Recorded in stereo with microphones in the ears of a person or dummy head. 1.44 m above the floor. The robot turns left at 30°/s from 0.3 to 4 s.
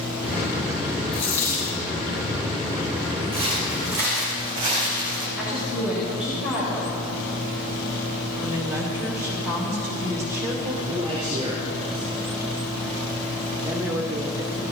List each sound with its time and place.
1.1 s a dropped coin: 5° left (ahead or behind), 3 m; by 1.8 s 25° left (ahead or behind), 3 m
3.3 s footsteps: 25° right (ahead or behind), 3.5 m; by 5.3 s 20° right (ahead or behind), 3 m
5.4 s a woman speaking: centre (ahead or behind), 2 m
8.4 s a woman speaking: 15° right (ahead or behind), 3 m
10.8 s a man speaking: 30° right (ahead or behind), 3 m
13.6 s a man speaking: 15° right (ahead or behind), 1.8 m